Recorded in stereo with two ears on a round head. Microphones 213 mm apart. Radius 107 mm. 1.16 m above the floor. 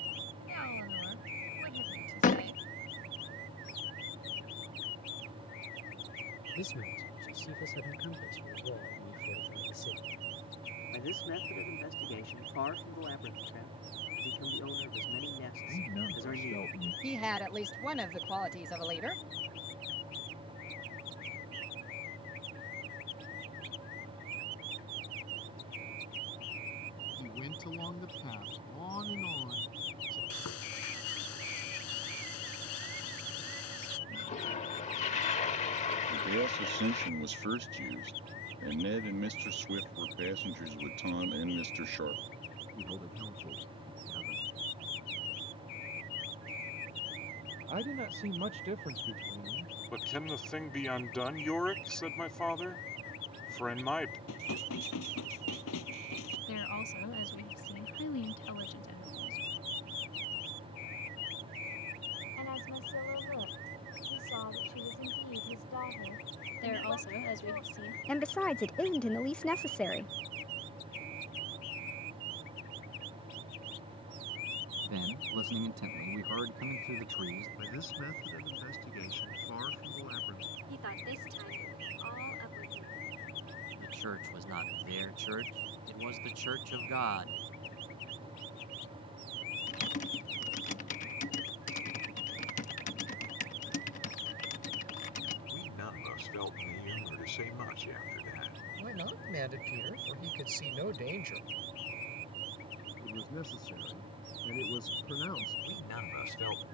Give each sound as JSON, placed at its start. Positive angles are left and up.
{"t": 0.4, "sound": "a woman speaking", "side_deg": -70}
{"t": 2.2, "sound": "a door slam", "side_deg": 35}
{"t": 6.5, "sound": "a man speaking", "side_deg": 45}
{"t": 10.9, "sound": "a man speaking", "side_deg": 55}
{"t": 15.7, "sound": "a man speaking", "side_deg": 35}
{"t": 17.0, "sound": "a woman speaking", "side_deg": -5}
{"t": 27.2, "sound": "a man speaking", "side_deg": 20}
{"t": 30.3, "sound": "frying", "side_deg": 75}
{"t": 34.1, "sound": "a toilet flushing", "side_deg": 30}
{"t": 36.1, "sound": "a man speaking", "side_deg": -50}
{"t": 42.8, "sound": "a man speaking", "side_deg": -10}
{"t": 47.7, "sound": "a man speaking", "side_deg": -25}
{"t": 49.9, "sound": "a man speaking", "side_deg": 5}
{"t": 54.3, "sound": "dishes clattering", "side_deg": 60}
{"t": 56.5, "sound": "a woman speaking", "side_deg": 60}
{"t": 62.4, "sound": "a woman speaking", "side_deg": 85}
{"t": 66.6, "sound": "a woman speaking", "side_deg": 50}
{"t": 68.1, "sound": "a woman speaking", "side_deg": 5}
{"t": 74.8, "sound": "a man speaking", "side_deg": -70}
{"t": 77.6, "sound": "a man speaking", "side_deg": 55}
{"t": 80.7, "sound": "a woman speaking", "side_deg": -60}
{"t": 83.8, "sound": "a man speaking", "side_deg": -65}
{"t": 89.7, "sound": "typing on a keyboard", "side_deg": 35}
{"t": 95.5, "sound": "a man speaking", "side_deg": 85}
{"t": 98.8, "sound": "a man speaking", "side_deg": -40}
{"t": 103.0, "sound": "a man speaking", "side_deg": 15}
{"t": 105.7, "sound": "a man speaking", "side_deg": 80}